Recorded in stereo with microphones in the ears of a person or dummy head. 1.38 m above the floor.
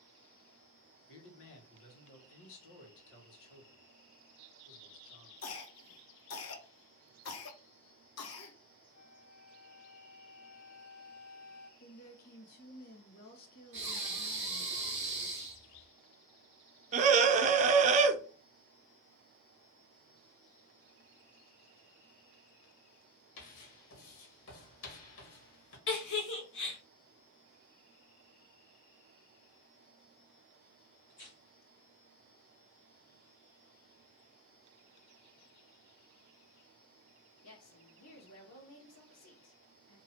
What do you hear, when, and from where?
1.1 s a man speaking: 65° left (ahead or behind), 1.5 m
5.4 s a cough: 75° left (ahead or behind), 1.0 m
8.9 s a flute: 75° left (ahead or behind), 0.6 m
11.8 s a woman speaking: 50° left (ahead or behind), 1.2 m
13.7 s breathing: 25° right (ahead or behind), 0.8 m
16.9 s a scream: 40° right (ahead or behind), 0.7 m
23.4 s writing: 65° left (ahead or behind), 1.7 m
25.9 s a giggle: 60° left (ahead or behind), 0.9 m
31.1 s tearing paper: 25° left (ahead or behind), 1.0 m
37.4 s a woman speaking: 80° left, 1.1 m